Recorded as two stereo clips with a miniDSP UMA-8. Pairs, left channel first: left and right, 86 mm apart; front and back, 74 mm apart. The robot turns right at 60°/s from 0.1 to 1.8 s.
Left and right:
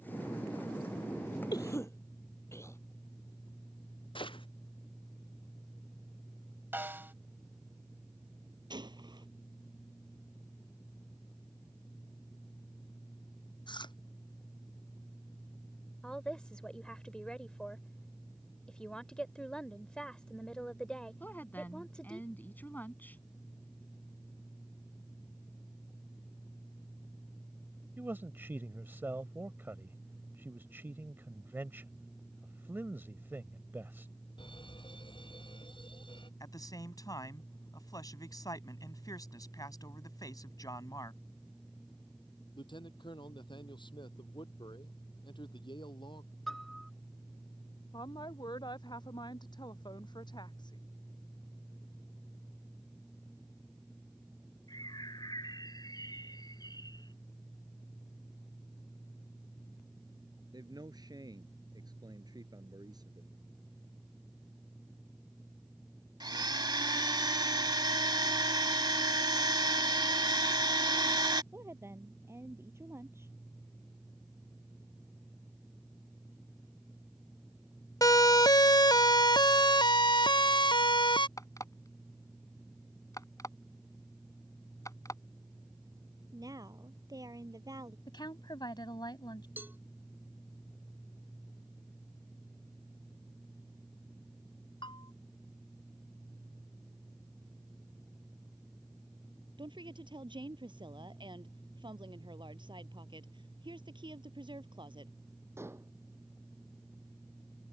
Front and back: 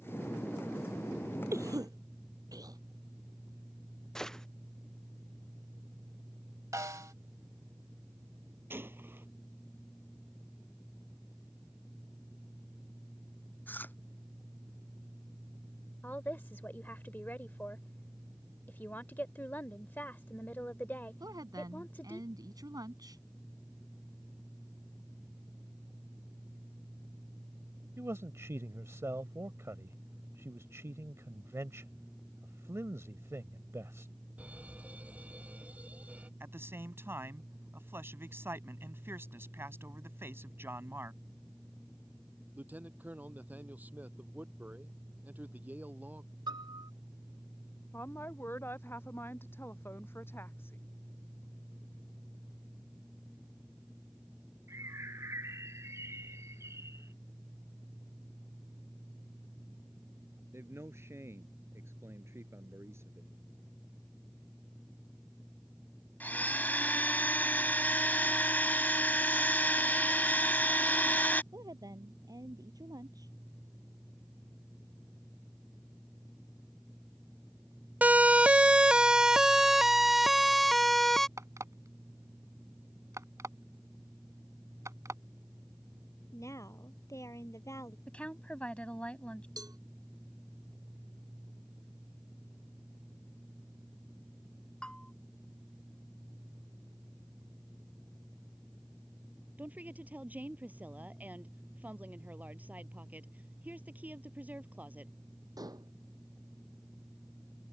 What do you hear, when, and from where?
1.5 s a cough: 130° left; by 2.8 s 145° left
4.2 s a gunshot: 80° left
6.7 s a snare drum: 150° right
8.7 s a gunshot: 120° right
13.7 s chewing: 65° left
16.0 s a woman speaking: 20° left
21.2 s a woman speaking: 155° left
28.0 s a man speaking: 145° right
34.4 s a fire alarm: 110° left
36.4 s a man speaking: 125° left
42.5 s a man speaking: 110° left
46.5 s a piano: straight behind
47.9 s a woman speaking: 60° left
54.7 s a bird: 130° left
60.5 s a man speaking: 130° right
66.2 s a blender: 65° right
71.5 s a woman speaking: 150° right
78.0 s a siren: 115° left; by 81.3 s 85° left
81.4 s an alarm clock: 135° left
86.3 s a woman speaking: 45° right
88.1 s a woman speaking: 70° left
89.6 s a cowbell: 155° right
94.8 s a bell: 75° left
99.6 s a woman speaking: 115° right
105.6 s dishes clattering: 150° right